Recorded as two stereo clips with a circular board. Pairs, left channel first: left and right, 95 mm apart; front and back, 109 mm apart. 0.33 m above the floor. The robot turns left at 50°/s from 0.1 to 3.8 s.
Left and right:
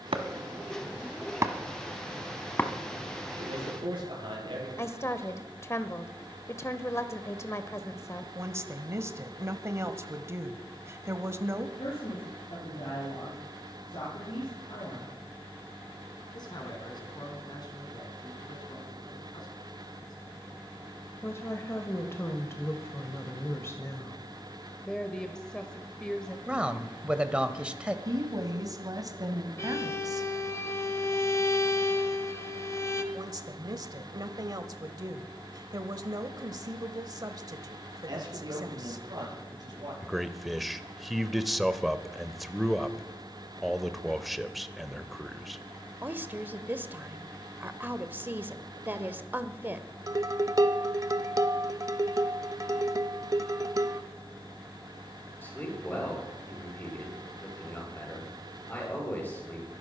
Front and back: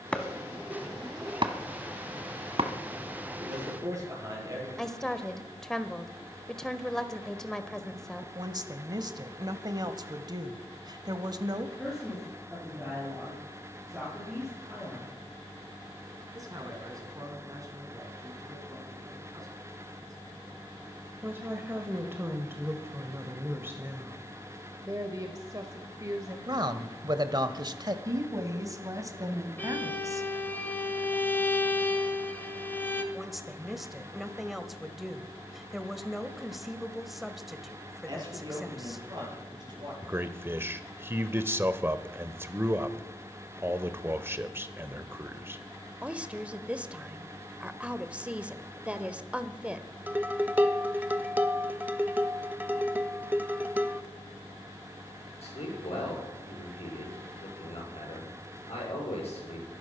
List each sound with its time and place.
0.1 s chopping: 80° right, 1.2 m; by 2.7 s 150° left, 1.2 m
3.4 s a man speaking: 100° right, 9 m; by 4.7 s 120° right, 9 m
4.8 s a woman speaking: 80° left, 1.1 m
8.3 s a woman speaking: 140° right, 1.3 m
11.8 s a man speaking: 90° left, 6.5 m
16.3 s a man speaking: 125° left, 4 m
21.2 s a woman speaking: 125° left, 1.5 m
24.8 s a woman speaking: 165° left, 1.2 m
26.5 s a man speaking: 165° right, 1.2 m
28.1 s a woman speaking: 130° right, 2 m
29.6 s a violin: 60° left, 1.2 m
33.1 s a woman speaking: 90° right, 1.4 m
38.1 s a man speaking: 130° right, 7 m
40.0 s a man speaking: straight behind, 0.9 m
46.0 s a woman speaking: 120° right, 0.9 m
50.1 s dishes clattering: 115° right, 0.7 m
55.4 s a man speaking: 20° left, 7.5 m